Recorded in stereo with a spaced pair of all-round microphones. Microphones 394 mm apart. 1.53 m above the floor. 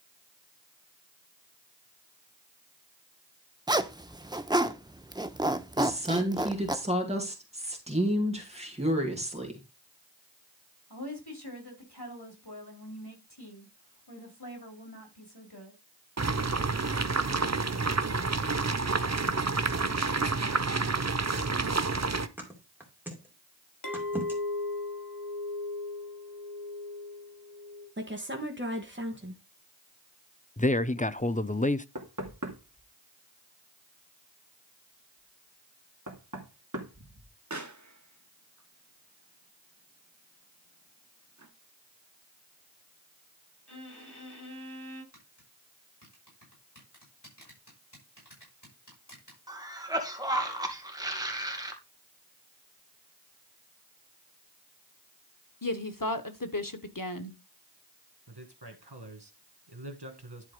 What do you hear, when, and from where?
3.7 s a zipper: 10° right (ahead or behind), 0.7 m
5.8 s a woman speaking: 15° right (ahead or behind), 2 m
10.9 s a woman speaking: 70° left (ahead or behind), 3.5 m
16.2 s boiling: 40° right (ahead or behind), 0.6 m
22.4 s a thud: 5° right (ahead or behind), 2.5 m
23.8 s a clink: 50° left (ahead or behind), 2.0 m
28.0 s a woman speaking: 30° right (ahead or behind), 1.4 m
30.6 s a man speaking: 20° left (ahead or behind), 0.5 m
31.9 s knocking: 50° right (ahead or behind), 2 m
37.5 s a pop: 45° right (ahead or behind), 1.4 m
43.7 s a violin: 85° left, 8 m
45.1 s tapping: 85° left, 5.5 m
49.5 s a cough: 10° right (ahead or behind), 2.0 m
55.6 s a woman speaking: 55° left (ahead or behind), 1.2 m
58.3 s a man speaking: 80° right, 1.9 m